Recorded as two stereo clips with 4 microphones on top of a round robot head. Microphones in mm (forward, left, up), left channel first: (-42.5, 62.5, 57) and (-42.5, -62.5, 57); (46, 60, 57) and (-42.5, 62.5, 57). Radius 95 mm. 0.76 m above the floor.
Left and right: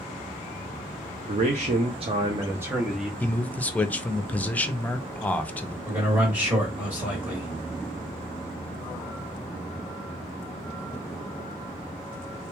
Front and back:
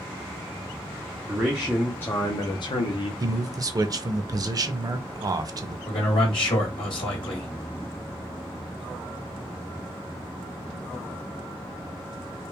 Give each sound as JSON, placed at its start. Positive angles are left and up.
{"t": 1.3, "sound": "a man speaking", "azimuth_deg": -105, "distance_m": 0.7}
{"t": 3.2, "sound": "a man speaking", "azimuth_deg": 165, "distance_m": 0.5}
{"t": 5.9, "sound": "a man speaking", "azimuth_deg": -15, "distance_m": 1.2}